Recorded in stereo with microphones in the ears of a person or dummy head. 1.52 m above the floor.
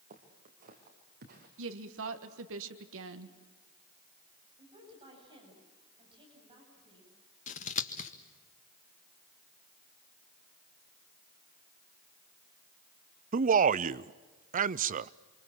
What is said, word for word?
Yet he thought of the bishop again. I'm going to buy him and take him back, please. Who are you? Answer.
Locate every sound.
0.1 s footsteps: 45° right (ahead or behind), 4 m; by 1.5 s 55° right (ahead or behind), 4 m
1.6 s a woman speaking: 80° right, 1.5 m
4.6 s a woman speaking: 30° right (ahead or behind), 8 m
7.5 s scissors: 50° left (ahead or behind), 1.5 m
13.3 s a man speaking: 35° right (ahead or behind), 0.5 m